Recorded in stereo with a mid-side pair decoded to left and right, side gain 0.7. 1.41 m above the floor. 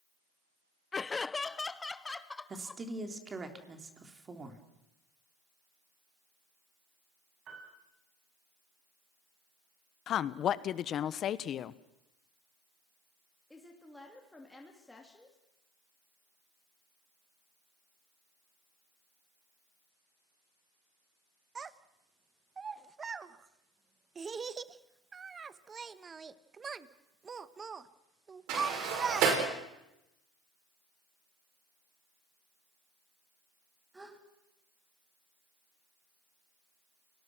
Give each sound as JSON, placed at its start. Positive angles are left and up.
{"t": 0.9, "sound": "laughter", "azimuth_deg": 25, "distance_m": 0.8}
{"t": 2.5, "sound": "a woman speaking", "azimuth_deg": -25, "distance_m": 3.0}
{"t": 7.5, "sound": "a piano", "azimuth_deg": -45, "distance_m": 6.0}
{"t": 10.1, "sound": "a woman speaking", "azimuth_deg": 45, "distance_m": 1.0}
{"t": 13.5, "sound": "a woman speaking", "azimuth_deg": 5, "distance_m": 3.0}
{"t": 21.6, "sound": "a child speaking", "azimuth_deg": -25, "distance_m": 1.2}
{"t": 28.5, "sound": "a sliding door", "azimuth_deg": -60, "distance_m": 6.0}
{"t": 33.9, "sound": "a gasp", "azimuth_deg": -15, "distance_m": 3.5}